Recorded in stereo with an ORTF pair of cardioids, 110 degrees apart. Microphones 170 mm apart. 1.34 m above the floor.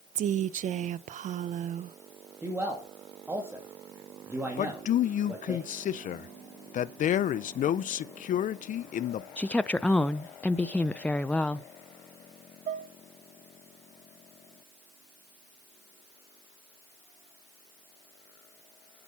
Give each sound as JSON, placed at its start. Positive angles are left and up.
{"t": 0.1, "sound": "a woman speaking", "azimuth_deg": -50, "distance_m": 0.6}
{"t": 2.4, "sound": "a man speaking", "azimuth_deg": -10, "distance_m": 2.0}
{"t": 4.6, "sound": "a man speaking", "azimuth_deg": 50, "distance_m": 0.6}
{"t": 9.4, "sound": "a woman speaking", "azimuth_deg": 10, "distance_m": 0.6}
{"t": 12.7, "sound": "dishes clattering", "azimuth_deg": -60, "distance_m": 1.6}